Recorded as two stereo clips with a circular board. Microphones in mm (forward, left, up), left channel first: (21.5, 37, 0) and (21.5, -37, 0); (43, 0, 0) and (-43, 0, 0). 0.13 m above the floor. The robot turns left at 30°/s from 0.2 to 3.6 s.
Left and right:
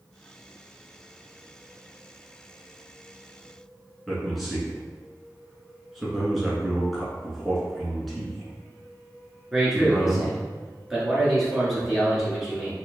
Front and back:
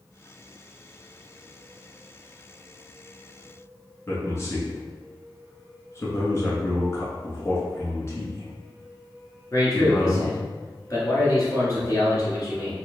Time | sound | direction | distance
4.1 | a man speaking | straight ahead | 1.3 m
9.5 | a man speaking | 10° right | 1.6 m